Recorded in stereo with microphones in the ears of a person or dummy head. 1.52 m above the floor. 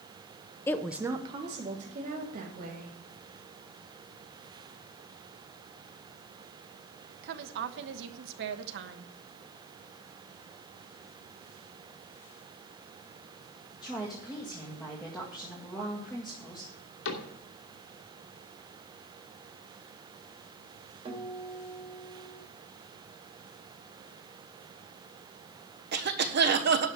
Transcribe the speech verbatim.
It was not possible to get out that way. Come as often as you can spare the time. Try to please him by the adoption of wrong principles.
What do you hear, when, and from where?
0.7 s a woman speaking: 15° left (ahead or behind), 0.7 m; by 3.0 s 50° right (ahead or behind), 2.5 m
7.2 s a woman speaking: 65° right (ahead or behind), 1.1 m
13.8 s a woman speaking: centre (ahead or behind), 1.9 m
17.1 s a cupboard door: 70° left (ahead or behind), 3 m
21.1 s a guitar: 25° right (ahead or behind), 3 m
25.9 s a cough: 55° right (ahead or behind), 1.4 m